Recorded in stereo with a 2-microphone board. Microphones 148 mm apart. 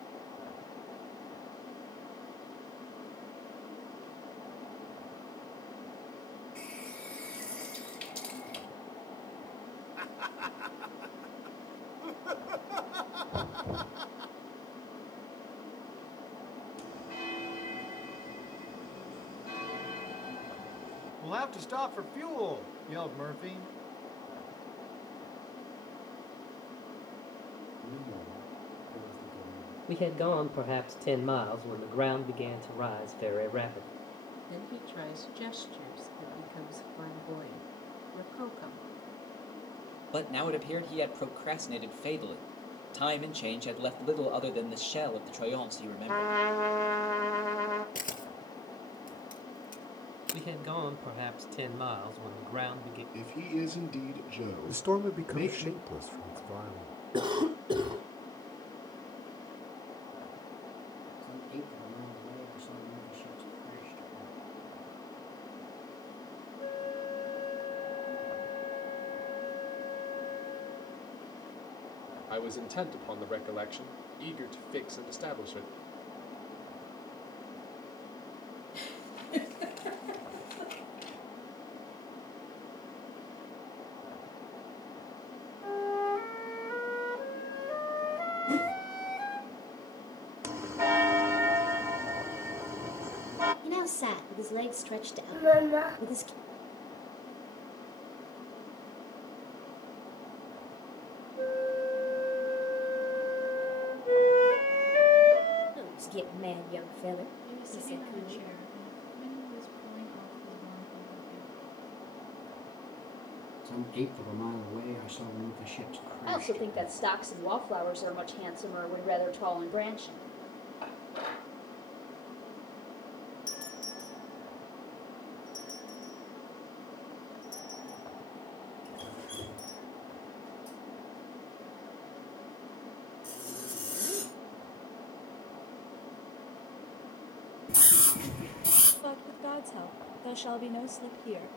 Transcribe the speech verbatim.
We'll have to stop for fuel, yelled Murphy. We had gone perhaps ten miles when the ground began to rise very rapidly. Then he tries gestures and becomes flamboyant, rococo. But now it appeared he had procrastinated fatally. Time and change had left little other than the shell of the Troyon's he remembered. We had gone perhaps ten miles when the ground began... If he is indeed Joe... The storm had become shapeless from its violence. I was intent upon the recollection, eager to fix and establish it. He now sat with his legs stretched out, Mama. with his... Get mad, young fella. He was sitting on a chair, and a was pulling off his long overcoat. Some eighth of a mile away, I saw one of the ships crash. I also think that stocks and wallflowers are much handsomer when rather tall and branching. But with God's help, there shall be no slip here.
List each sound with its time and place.
6.5 s a running tap: 10° left (ahead or behind), 2.5 m
10.0 s laughter: 20° right (ahead or behind), 1.3 m
13.3 s knocking: 30° right (ahead or behind), 1.4 m
16.8 s a bell: 80° left, 3.5 m
21.2 s a man speaking: centre (ahead or behind), 1.3 m
27.8 s a man speaking: 30° left (ahead or behind), 5.5 m
29.9 s a man speaking: 50° left (ahead or behind), 1.3 m
34.5 s a woman speaking: 30° left (ahead or behind), 3 m
40.1 s a man speaking: 40° left (ahead or behind), 1.9 m
46.1 s a trumpet: 25° left (ahead or behind), 1.7 m
48.0 s a camera shutter: 70° left (ahead or behind), 2 m
50.3 s a man speaking: 40° right (ahead or behind), 1.3 m
53.1 s a man speaking: 75° left (ahead or behind), 4.5 m
54.7 s a man speaking: 15° right (ahead or behind), 1.0 m
57.1 s a cough: 30° right (ahead or behind), 5.5 m
61.2 s a man speaking: 40° left (ahead or behind), 8.5 m
66.6 s a flute: 55° left (ahead or behind), 1.5 m
72.3 s a man speaking: 35° left (ahead or behind), 2.5 m
78.7 s a giggle: 80° left, 8.5 m
85.6 s a flute: 35° left (ahead or behind), 3.5 m
88.5 s a whoosh: 15° left (ahead or behind), 1.3 m
90.4 s a bell: 20° right (ahead or behind), 0.7 m
93.6 s a woman speaking: 45° left (ahead or behind), 1.8 m
95.3 s a child speaking: 25° right (ahead or behind), 0.7 m
101.3 s a flute: 55° left (ahead or behind), 3.5 m
104.0 s a flute: 75° left (ahead or behind), 7.5 m
105.7 s a woman speaking: 45° left (ahead or behind), 2.5 m
107.5 s a woman speaking: 75° left (ahead or behind), 5 m
113.7 s a man speaking: 40° left (ahead or behind), 6.5 m
116.3 s a woman speaking: 40° left (ahead or behind), 2 m
120.8 s dishes clattering: 35° left (ahead or behind), 9 m
123.5 s a doorbell: 65° left (ahead or behind), 9.5 m
128.8 s dripping: 20° left (ahead or behind), 7.5 m
133.2 s a zipper: 15° left (ahead or behind), 5.5 m
137.7 s a scream: 80° left, 8 m
139.0 s a woman speaking: 50° left (ahead or behind), 1.4 m